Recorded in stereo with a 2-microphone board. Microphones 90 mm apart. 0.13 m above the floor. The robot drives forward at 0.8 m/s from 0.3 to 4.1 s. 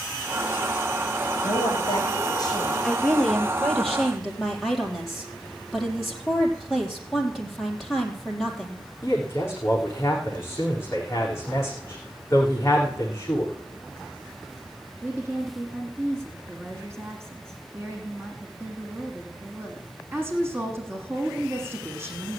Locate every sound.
1.4 s a woman speaking: 50° left (ahead or behind), 6.5 m; by 2.7 s 45° left (ahead or behind), 7 m
2.8 s a woman speaking: 5° left (ahead or behind), 2.5 m
9.0 s a man speaking: 30° left (ahead or behind), 8 m
15.0 s a woman speaking: 25° right (ahead or behind), 5.5 m
20.1 s a woman speaking: 25° right (ahead or behind), 6 m